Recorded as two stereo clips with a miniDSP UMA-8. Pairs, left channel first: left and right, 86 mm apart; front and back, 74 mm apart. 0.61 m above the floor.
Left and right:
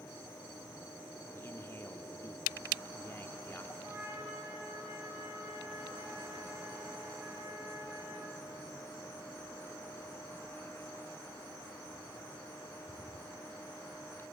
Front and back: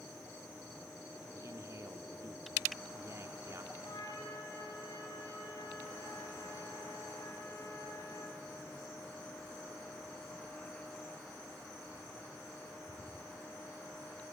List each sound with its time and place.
1.3 s a man speaking: 145° left, 1.0 m
3.8 s a trumpet: 30° right, 5 m